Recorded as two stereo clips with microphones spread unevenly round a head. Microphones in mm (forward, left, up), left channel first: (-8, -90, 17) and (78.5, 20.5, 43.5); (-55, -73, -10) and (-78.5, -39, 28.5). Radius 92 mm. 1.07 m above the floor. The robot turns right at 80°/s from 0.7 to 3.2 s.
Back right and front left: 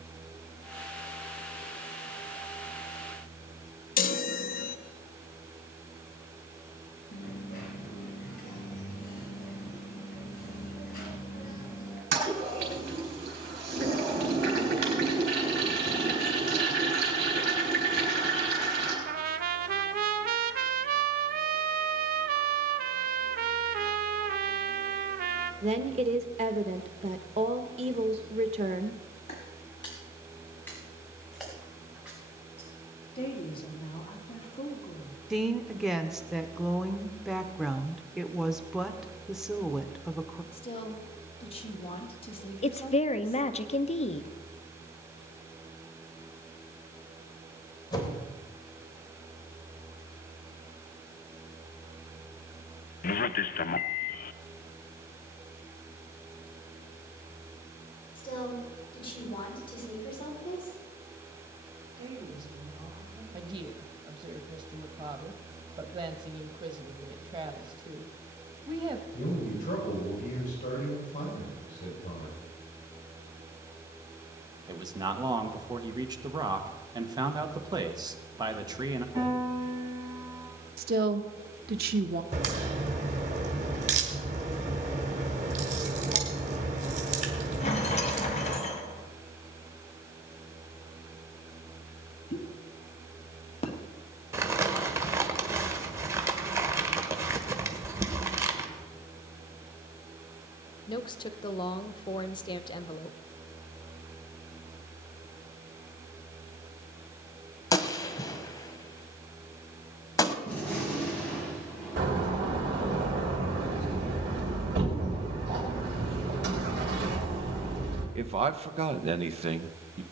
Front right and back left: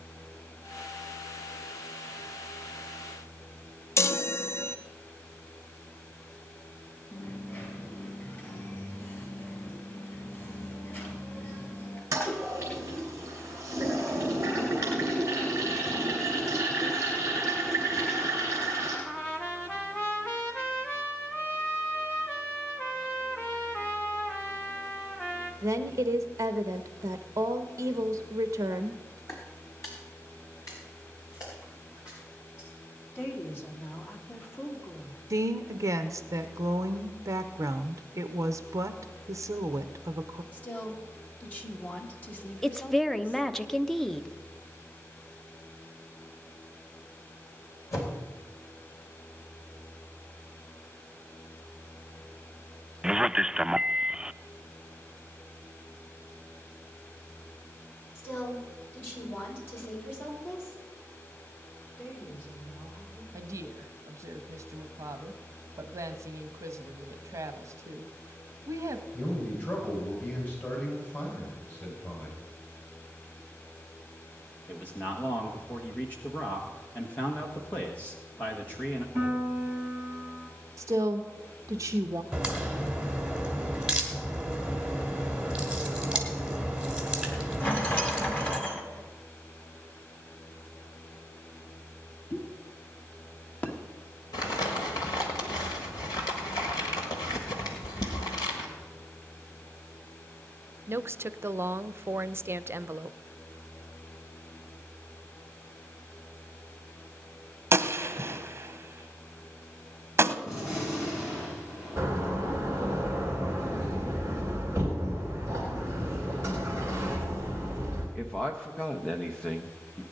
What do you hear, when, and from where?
4.0 s a chime: 100° right, 0.7 m
7.1 s a dropped coin: 100° right, 5 m
12.1 s a toilet flushing: 80° left, 4 m
19.1 s a trumpet: 40° left, 0.6 m
25.6 s a woman speaking: 110° left, 0.7 m
29.3 s footsteps: 85° right, 3 m; by 32.7 s 25° right, 6 m
33.1 s a woman speaking: 75° right, 2.5 m
35.3 s a woman speaking: 155° left, 0.8 m
40.5 s a woman speaking: 85° right, 2 m
42.6 s a woman speaking: 105° right, 0.8 m
47.9 s a whoosh: 65° right, 3 m
53.0 s a man speaking: 150° right, 0.5 m
58.1 s a woman speaking: 75° right, 5 m
62.0 s a woman speaking: 10° right, 3.5 m
63.3 s a woman speaking: 120° left, 0.9 m
69.1 s a man speaking: 95° right, 5 m
74.7 s a man speaking: 10° right, 1.3 m
79.2 s a piano: 10° right, 8 m
80.8 s a woman speaking: 90° left, 0.8 m
82.3 s a crack: 90° left, 1.3 m
87.6 s a rattle: 95° right, 2 m
92.3 s a pop: 85° right, 1.6 m
94.3 s crumpling: 10° right, 1.3 m
100.9 s a woman speaking: 175° right, 0.6 m
107.7 s a gunshot: 170° right, 1.0 m
110.5 s a gunshot: 50° right, 6 m
112.0 s a door slam: 60° left, 3.5 m
118.2 s a man speaking: 5° left, 0.8 m